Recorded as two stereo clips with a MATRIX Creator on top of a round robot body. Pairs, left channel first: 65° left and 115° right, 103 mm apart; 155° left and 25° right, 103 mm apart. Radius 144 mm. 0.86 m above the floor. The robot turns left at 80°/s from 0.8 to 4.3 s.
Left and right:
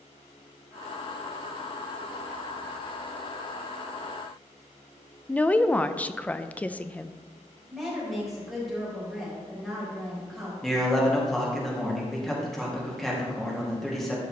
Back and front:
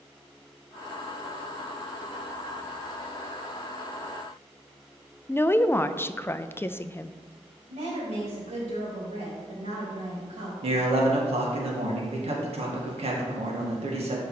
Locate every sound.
5.3 s a woman speaking: 125° left, 0.5 m
7.7 s a woman speaking: 25° right, 4 m
10.6 s a man speaking: 20° right, 1.9 m